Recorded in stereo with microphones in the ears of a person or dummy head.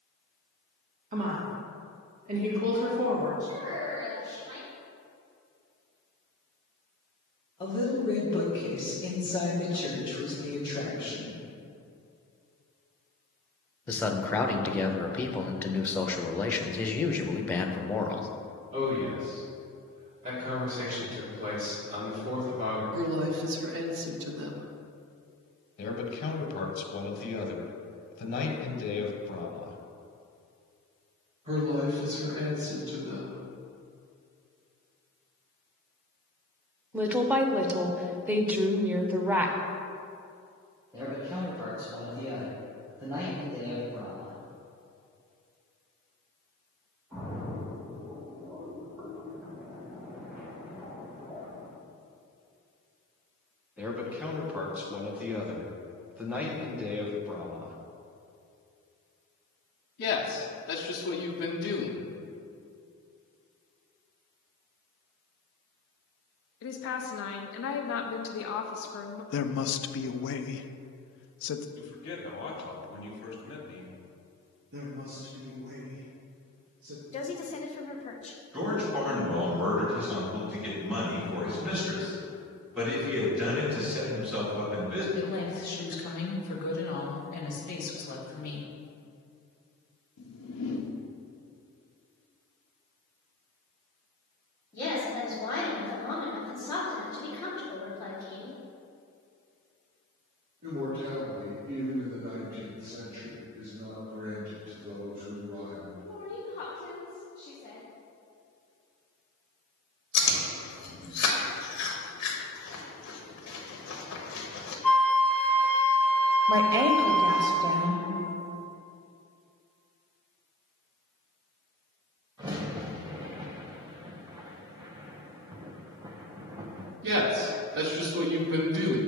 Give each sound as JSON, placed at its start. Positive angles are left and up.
{"t": 1.1, "sound": "a woman speaking", "side_deg": -40, "distance_m": 1.8}
{"t": 3.4, "sound": "a woman speaking", "side_deg": -30, "distance_m": 2.5}
{"t": 7.6, "sound": "a woman speaking", "side_deg": 30, "distance_m": 1.5}
{"t": 13.9, "sound": "a man speaking", "side_deg": 5, "distance_m": 0.7}
{"t": 18.7, "sound": "a man speaking", "side_deg": -40, "distance_m": 2.0}
{"t": 22.9, "sound": "a woman speaking", "side_deg": -75, "distance_m": 0.9}
{"t": 25.8, "sound": "a man speaking", "side_deg": 50, "distance_m": 1.3}
{"t": 31.5, "sound": "a woman speaking", "side_deg": -30, "distance_m": 1.7}
{"t": 36.9, "sound": "a woman speaking", "side_deg": -15, "distance_m": 0.7}
{"t": 40.9, "sound": "a man speaking", "side_deg": -10, "distance_m": 1.4}
{"t": 47.1, "sound": "a splash", "side_deg": -5, "distance_m": 2.5}
{"t": 53.8, "sound": "a man speaking", "side_deg": -5, "distance_m": 1.1}
{"t": 60.0, "sound": "a man speaking", "side_deg": 60, "distance_m": 0.9}
{"t": 66.6, "sound": "a woman speaking", "side_deg": 70, "distance_m": 0.7}
{"t": 69.3, "sound": "a man speaking", "side_deg": 65, "distance_m": 0.5}
{"t": 71.8, "sound": "a man speaking", "side_deg": 60, "distance_m": 1.3}
{"t": 74.7, "sound": "a man speaking", "side_deg": -50, "distance_m": 0.9}
{"t": 77.1, "sound": "a woman speaking", "side_deg": 40, "distance_m": 0.7}
{"t": 78.5, "sound": "a man speaking", "side_deg": -5, "distance_m": 2.5}
{"t": 85.2, "sound": "a woman speaking", "side_deg": 55, "distance_m": 1.4}
{"t": 90.2, "sound": "a whoosh", "side_deg": 85, "distance_m": 0.9}
{"t": 94.7, "sound": "a woman speaking", "side_deg": 20, "distance_m": 2.0}
{"t": 100.6, "sound": "a man speaking", "side_deg": -45, "distance_m": 1.8}
{"t": 106.0, "sound": "a woman speaking", "side_deg": 40, "distance_m": 1.6}
{"t": 110.1, "sound": "chewing", "side_deg": 70, "distance_m": 1.2}
{"t": 114.8, "sound": "a flute", "side_deg": 10, "distance_m": 1.4}
{"t": 116.5, "sound": "a woman speaking", "side_deg": -25, "distance_m": 0.8}
{"t": 122.4, "sound": "a crack", "side_deg": -20, "distance_m": 0.6}
{"t": 127.0, "sound": "a man speaking", "side_deg": -60, "distance_m": 0.9}